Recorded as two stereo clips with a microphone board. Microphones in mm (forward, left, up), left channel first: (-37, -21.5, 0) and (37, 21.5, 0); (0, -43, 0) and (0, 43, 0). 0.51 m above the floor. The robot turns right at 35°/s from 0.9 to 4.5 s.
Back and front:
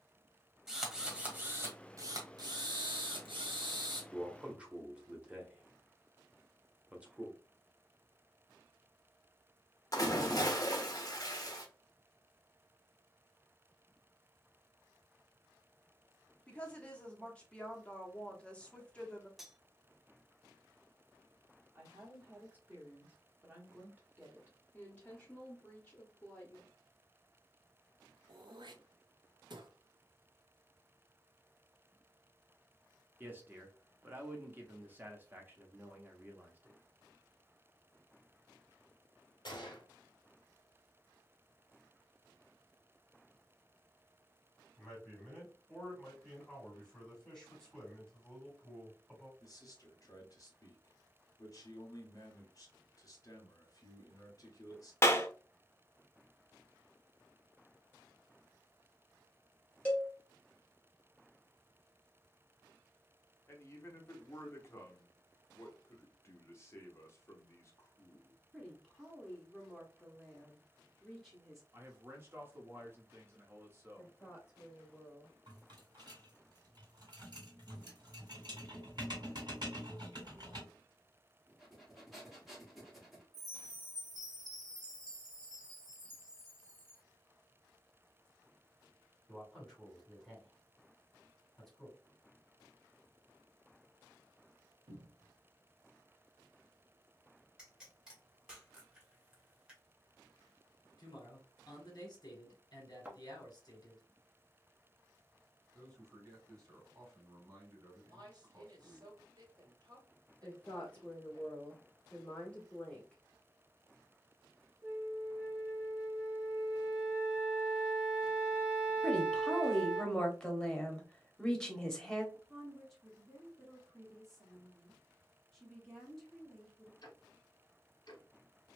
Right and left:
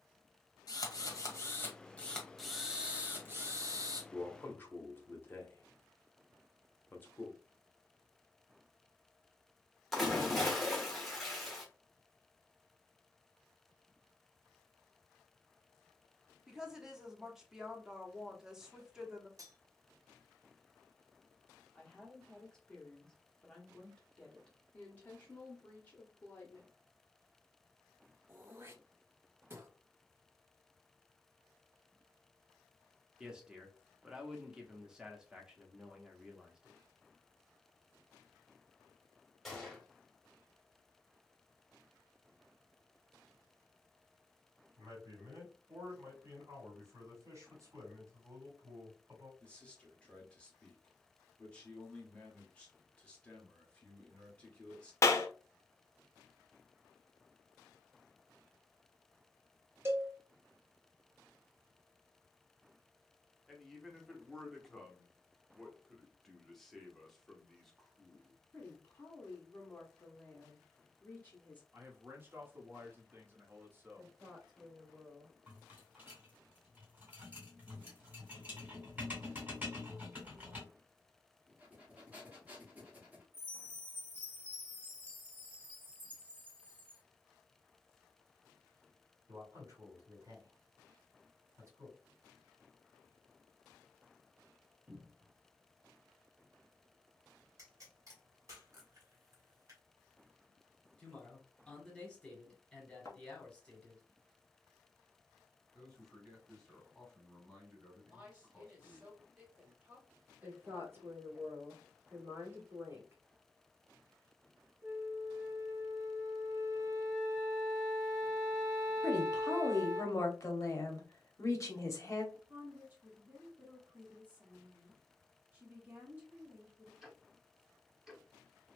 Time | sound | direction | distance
0.7 | a drill | 55° right | 1.0 m
4.1 | a man speaking | 55° right | 0.9 m
9.9 | a splash | straight behind | 0.9 m
16.5 | a woman speaking | 165° left | 0.7 m
19.4 | cutlery clinking | 115° left | 0.5 m
21.8 | a woman speaking | 15° right | 1.0 m
24.7 | a woman speaking | 120° right | 0.7 m
28.3 | throat clearing | 35° left | 0.6 m
33.2 | a man speaking | 25° left | 0.7 m
39.5 | a gunshot | 175° right | 1.1 m
44.8 | a man speaking | 130° left | 1.9 m
49.4 | a man speaking | 160° right | 1.2 m
55.0 | a clap | 110° right | 0.5 m
59.9 | a cowbell | 140° left | 1.0 m
63.5 | a man speaking | 175° right | 0.8 m
68.5 | a woman speaking | 65° right | 0.7 m
71.7 | a man speaking | 60° left | 0.9 m
74.0 | a woman speaking | 165° left | 1.5 m
75.5 | a rattle | 25° left | 1.8 m
81.5 | breathing | 125° left | 1.2 m
83.3 | a chime | 25° left | 1.2 m
89.3 | a man speaking | 130° left | 1.9 m
94.9 | a cupboard door | 20° left | 0.7 m
97.6 | a pop | 110° left | 1.3 m
101.0 | a man speaking | 170° right | 1.6 m
103.0 | a thud | 40° right | 1.0 m
105.7 | a man speaking | 5° right | 1.7 m
108.1 | a woman speaking | 25° left | 1.7 m
110.4 | a woman speaking | 140° left | 1.4 m
114.8 | a flute | 90° left | 0.9 m
119.0 | a woman speaking | 75° right | 0.8 m
122.3 | a woman speaking | 130° left | 1.3 m
127.0 | ticking | 175° left | 1.1 m